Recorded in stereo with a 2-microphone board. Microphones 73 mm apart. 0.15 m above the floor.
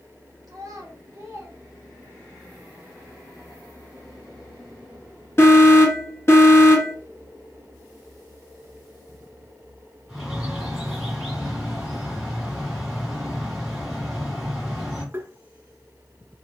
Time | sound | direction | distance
0.5 | a child speaking | 60° right (ahead or behind) | 2 m
5.4 | an alarm | 35° left (ahead or behind) | 1.2 m
10.1 | a bird | 5° right (ahead or behind) | 2.5 m
15.1 | tapping | 35° right (ahead or behind) | 0.7 m